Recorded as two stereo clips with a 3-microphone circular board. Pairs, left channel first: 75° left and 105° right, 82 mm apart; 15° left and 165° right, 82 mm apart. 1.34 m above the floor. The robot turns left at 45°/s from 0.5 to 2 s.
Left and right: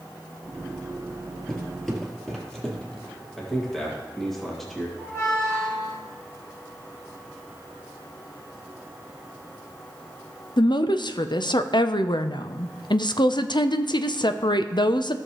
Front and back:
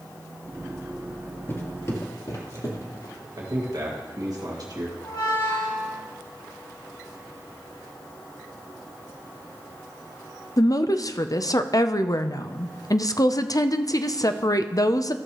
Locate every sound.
1.5 s footsteps: 5° right, 1.5 m
3.4 s a man speaking: 160° left, 1.7 m
5.0 s a squeak: 25° left, 3.5 m
10.6 s a woman speaking: 55° left, 0.5 m